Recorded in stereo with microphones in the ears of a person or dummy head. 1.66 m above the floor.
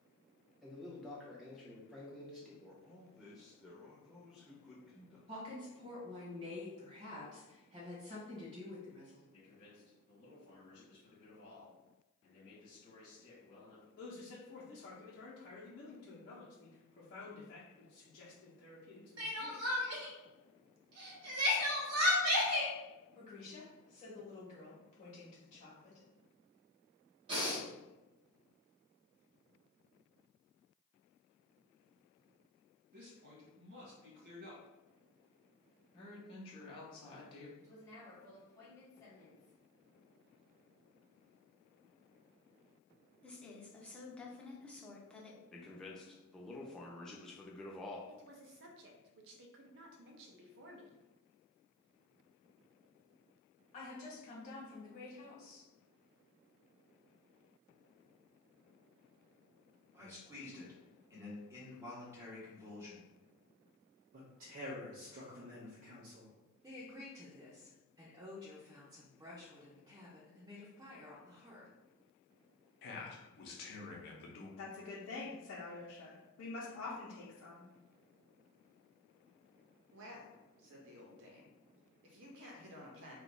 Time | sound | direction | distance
0.6 | a man speaking | 5° left (ahead or behind) | 1.0 m
2.6 | a man speaking | 5° left (ahead or behind) | 0.6 m
5.3 | a woman speaking | 30° right (ahead or behind) | 1.8 m
9.3 | a man speaking | 45° left (ahead or behind) | 1.4 m
13.9 | a man speaking | 55° left (ahead or behind) | 0.8 m
19.2 | crying | 80° right | 0.7 m
23.1 | a woman speaking | 40° left (ahead or behind) | 1.2 m
27.3 | breathing | 30° right (ahead or behind) | 1.3 m
32.9 | a man speaking | 50° right (ahead or behind) | 1.3 m
35.9 | a woman speaking | 25° left (ahead or behind) | 1.0 m
37.6 | a woman speaking | 15° left (ahead or behind) | 1.5 m
43.2 | a woman speaking | 10° left (ahead or behind) | 0.6 m
45.5 | a man speaking | 5° left (ahead or behind) | 0.6 m
48.1 | a woman speaking | 55° right (ahead or behind) | 0.6 m
53.7 | a woman speaking | 45° left (ahead or behind) | 1.2 m
59.9 | a man speaking | 15° right (ahead or behind) | 1.3 m
64.1 | a man speaking | 40° right (ahead or behind) | 0.6 m
66.6 | a woman speaking | 20° right (ahead or behind) | 0.6 m
72.8 | a man speaking | 55° left (ahead or behind) | 0.7 m
74.6 | a woman speaking | 70° left (ahead or behind) | 0.7 m
79.9 | a man speaking | 65° right (ahead or behind) | 0.9 m